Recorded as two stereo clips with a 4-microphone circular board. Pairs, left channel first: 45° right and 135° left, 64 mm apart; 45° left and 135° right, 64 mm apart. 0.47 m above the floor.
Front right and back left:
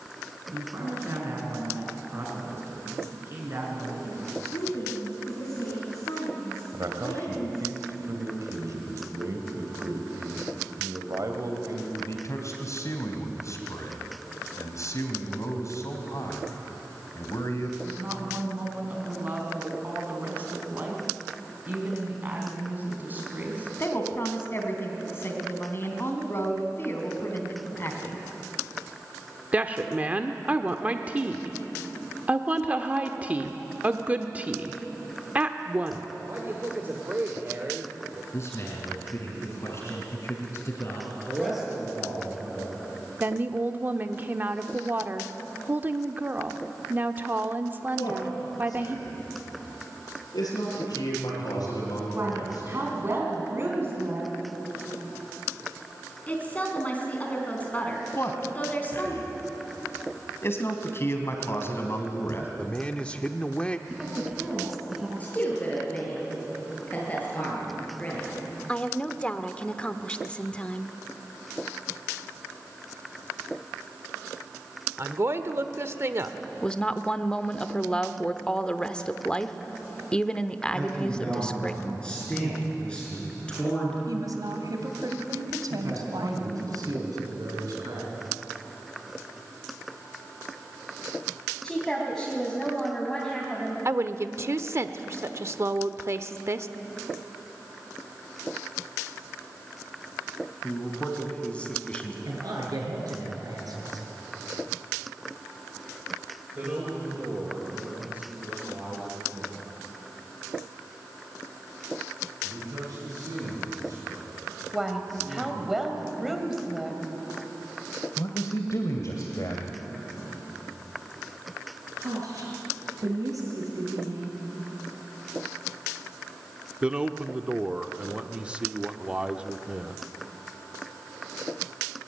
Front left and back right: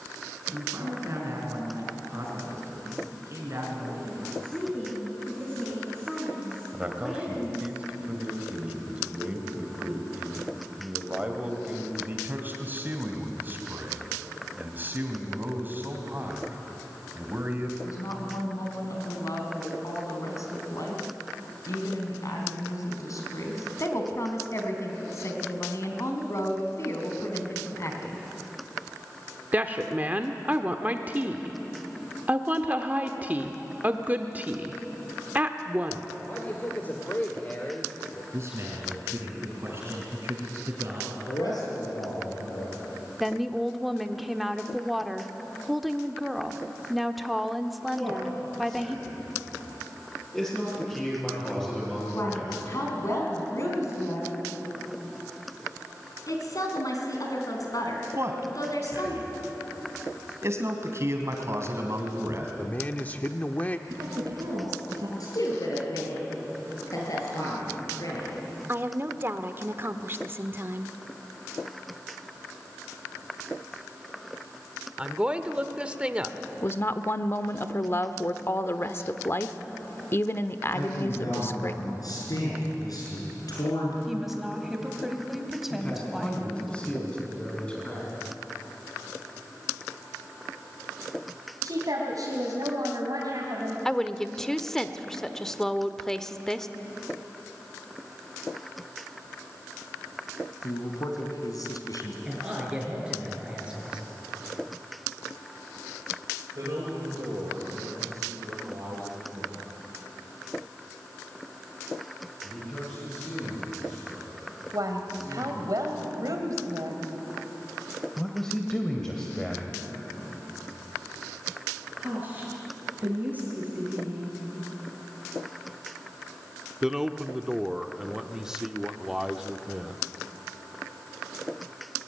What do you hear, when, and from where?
0.5 s a man speaking: straight behind, 5.5 m
4.4 s a woman speaking: 35° right, 6 m
6.7 s a man speaking: 160° left, 2.5 m
12.0 s a man speaking: 75° right, 3 m
17.8 s a woman speaking: 75° left, 4.5 m
23.8 s a woman speaking: 5° left, 3.5 m
29.5 s a woman speaking: 175° right, 1.0 m
36.3 s a man speaking: 95° left, 2 m
38.3 s a man speaking: 85° right, 4.5 m
41.3 s a man speaking: 50° left, 8.5 m
43.2 s a woman speaking: 135° left, 1.0 m
48.0 s a man speaking: 40° right, 9 m
52.1 s a woman speaking: 85° left, 5 m
56.3 s a woman speaking: 20° left, 4 m
58.1 s a man speaking: 95° right, 3 m
62.6 s a man speaking: 10° left, 0.8 m
63.9 s a woman speaking: 140° right, 5.5 m
65.2 s a woman speaking: 20° left, 8.5 m
68.7 s a woman speaking: 110° right, 1.0 m
75.0 s a woman speaking: 160° left, 1.3 m
76.6 s a woman speaking: 25° left, 0.9 m
80.7 s a man speaking: 30° left, 6.5 m
84.1 s a woman speaking: 140° left, 2.5 m
85.7 s a man speaking: 120° left, 5.5 m
91.6 s a woman speaking: 130° right, 3.5 m
93.8 s a woman speaking: 125° left, 1.0 m
100.6 s a man speaking: 25° left, 3.5 m
102.2 s a man speaking: 150° left, 7 m
106.5 s a man speaking: 165° right, 8.5 m
112.4 s a man speaking: 105° left, 7 m
114.7 s a woman speaking: 140° right, 3 m
118.2 s a man speaking: 35° right, 1.9 m
122.0 s a woman speaking: 165° left, 6.5 m
126.8 s a man speaking: 165° left, 0.9 m